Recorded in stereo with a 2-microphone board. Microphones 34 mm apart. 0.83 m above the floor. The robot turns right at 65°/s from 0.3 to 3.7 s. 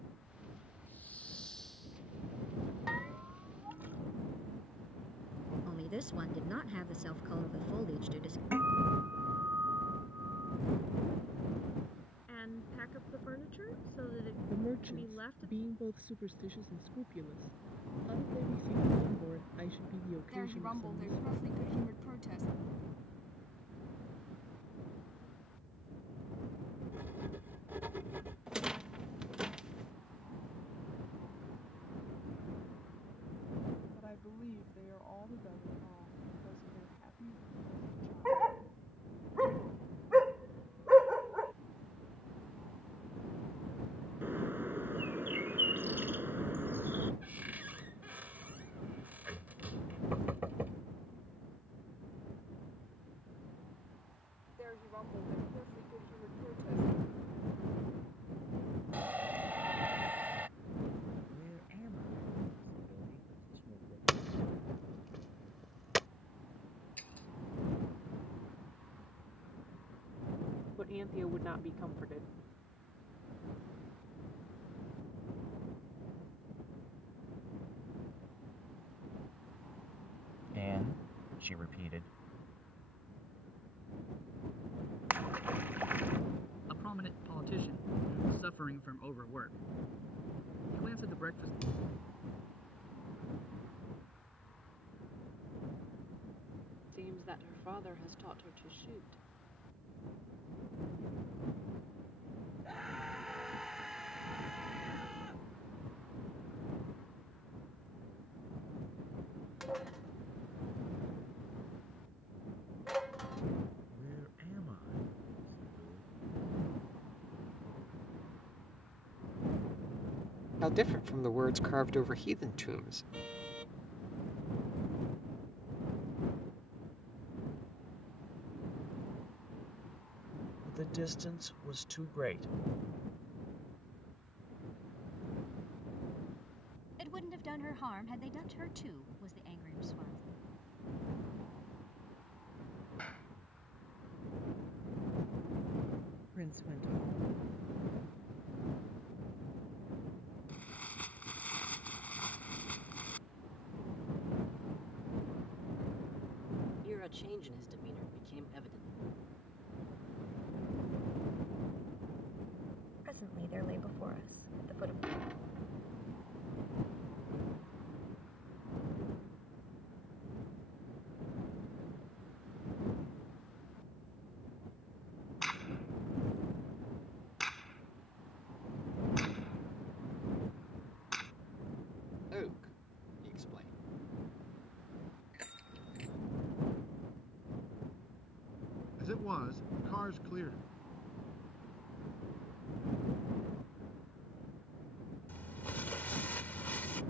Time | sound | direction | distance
0.9 | a hiss | 120° left | ?
2.9 | a bell | 160° right | ?
5.7 | a woman speaking | 30° right (ahead or behind) | ?
8.5 | a guitar | 90° right | ?
12.3 | a woman speaking | 40° left (ahead or behind) | ?
14.5 | a woman speaking | 40° right (ahead or behind) | ?
20.3 | a woman speaking | 10° right (ahead or behind) | ?
26.9 | writing | 75° right (ahead or behind) | ?
28.5 | a rattle | 25° right (ahead or behind) | ?
34.0 | a woman speaking | 50° left (ahead or behind) | ?
38.2 | a dog barking | 35° right (ahead or behind) | ?
44.2 | a bird | 85° right | ?
47.2 | a cupboard door | 60° right (ahead or behind) | ?
50.1 | knocking | 60° right (ahead or behind) | ?
54.6 | a woman speaking | 65° right (ahead or behind) | ?
58.9 | a shout | 55° right (ahead or behind) | ?
61.3 | a man speaking | 60° right (ahead or behind) | ?
64.1 | hammering | 5° right (ahead or behind) | ?
67.0 | breaking glass | 45° left (ahead or behind) | ?
70.8 | a woman speaking | 20° right (ahead or behind) | ?
80.5 | a man speaking | 65° right (ahead or behind) | ?
85.1 | a splash | 65° right (ahead or behind) | ?
86.7 | a man speaking | 50° left (ahead or behind) | ?
91.6 | a thud | 35° left (ahead or behind) | ?
96.9 | a woman speaking | 60° right (ahead or behind) | ?
102.7 | a scream | 15° right (ahead or behind) | ?
109.6 | dishes clattering | 5° right (ahead or behind) | ?
114.0 | a man speaking | 70° right (ahead or behind) | ?
120.6 | a man speaking | 10° right (ahead or behind) | ?
123.1 | a car horn | 25° right (ahead or behind) | ?
130.7 | a woman speaking | 5° right (ahead or behind) | ?
137.0 | a woman speaking | 5° left (ahead or behind) | ?
143.0 | a clap | 45° left (ahead or behind) | ?
146.3 | a woman speaking | 65° right (ahead or behind) | ?
150.5 | tearing paper | 45° left (ahead or behind) | ?
156.8 | a man speaking | 5° left (ahead or behind) | ?
163.1 | a woman speaking | 50° right (ahead or behind) | ?
165.0 | dishes clattering | 40° right (ahead or behind) | ?
175.4 | a crack | 5° left (ahead or behind) | ?
182.3 | a man speaking | 15° right (ahead or behind) | ?
185.3 | a bell | 30° right (ahead or behind) | ?
189.0 | a man speaking | 20° left (ahead or behind) | ?
195.3 | crumpling | 65° left (ahead or behind) | ?